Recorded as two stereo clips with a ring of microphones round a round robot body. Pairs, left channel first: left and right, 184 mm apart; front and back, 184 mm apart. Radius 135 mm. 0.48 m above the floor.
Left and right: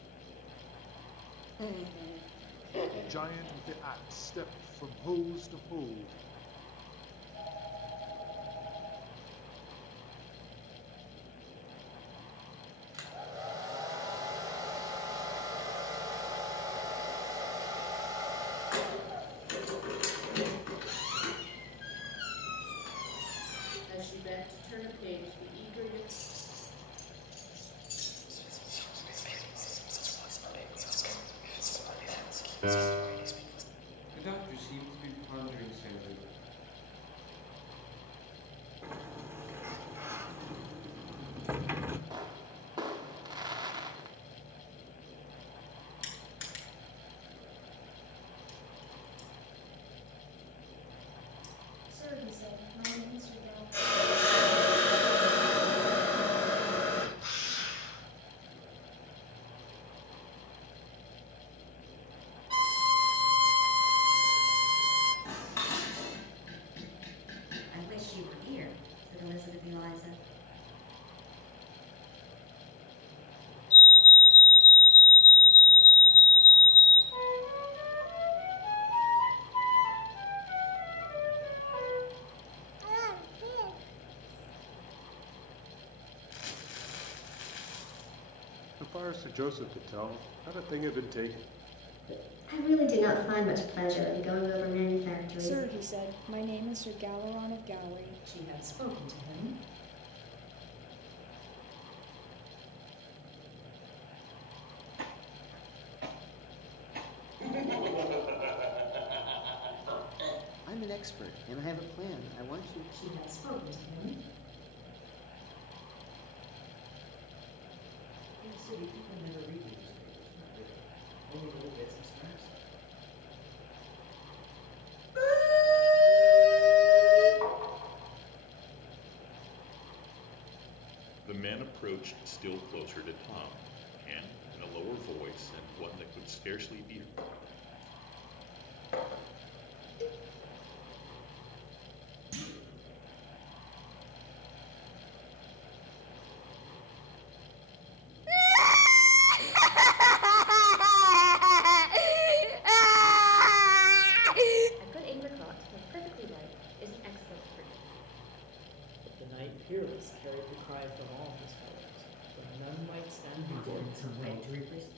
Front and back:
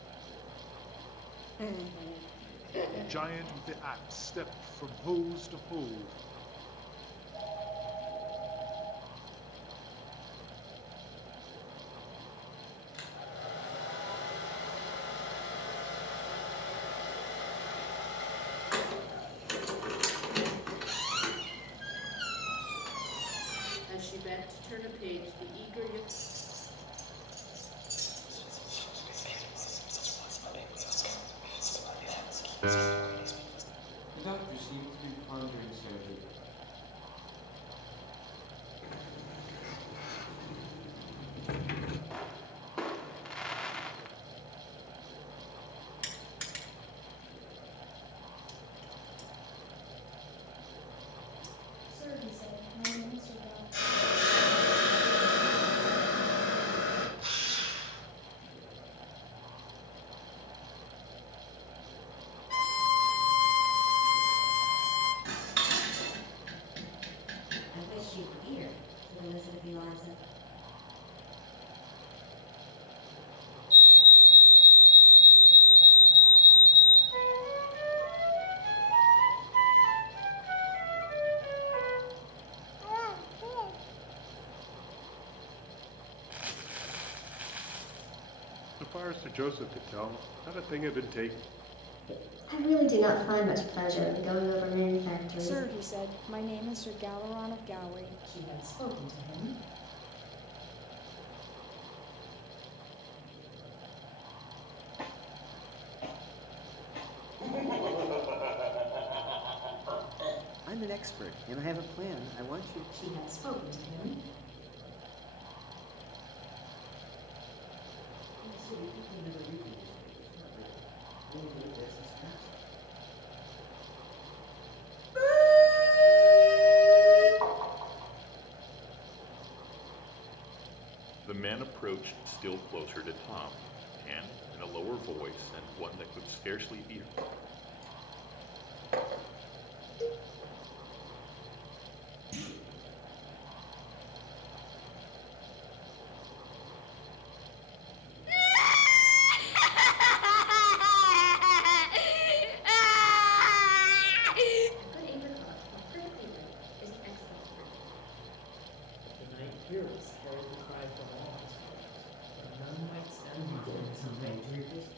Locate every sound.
1.6 s laughter: 65° left, 1.1 m; by 3.8 s 40° left, 4 m
3.0 s a man speaking: 85° left, 0.7 m
7.1 s a phone ringing: 105° left, 6 m
12.9 s a hair dryer: 20° right, 3 m
18.7 s a squeak: 90° left, 3.5 m
23.9 s a woman speaking: 85° left, 7 m
26.1 s keys jangling: 105° left, 6 m
28.3 s whispering: 50° left, 2.5 m
32.6 s a piano: 140° right, 0.8 m
34.1 s a man speaking: 65° left, 3.5 m
38.8 s a sliding door: 15° right, 0.9 m
42.1 s a pop: 80° right, 1.2 m
46.0 s crushing: 85° left, 6.5 m
51.9 s a woman speaking: 90° right, 3.5 m
53.7 s a hiss: 10° left, 4 m
57.2 s a drill: 120° left, 4.5 m
62.5 s a violin: 25° right, 1.1 m
65.2 s dishes clattering: 170° left, 2.5 m
67.7 s a woman speaking: 65° right, 4.5 m
73.7 s a fire alarm: 140° left, 4 m
77.1 s a flute: 160° left, 3.5 m
82.8 s a child speaking: 85° right, 0.9 m
86.3 s crumpling: 100° left, 3 m
88.8 s a man speaking: 110° right, 0.9 m
92.1 s a woman speaking: 70° left, 4.5 m
95.4 s a woman speaking: 90° right, 1.0 m
98.3 s a woman speaking: 70° right, 2.5 m
105.0 s footsteps: 95° right, 1.5 m; by 108.1 s 45° right, 4 m
107.4 s laughter: 105° right, 2.5 m
110.7 s a man speaking: 125° left, 1.1 m
112.9 s a woman speaking: 95° left, 7 m
118.4 s a man speaking: 45° right, 3.5 m
125.2 s a scream: 95° left, 6.5 m
127.4 s tapping: 115° left, 4 m
131.2 s a man speaking: 75° left, 1.4 m
137.2 s a clink: 140° left, 1.3 m
140.0 s a cowbell: 70° left, 1.8 m
142.3 s a clunk: 115° right, 2.5 m
148.3 s crying: 15° right, 0.6 m
154.8 s a woman speaking: 10° right, 2.5 m
159.1 s a man speaking: 50° right, 1.5 m
163.3 s a man speaking: 55° right, 4 m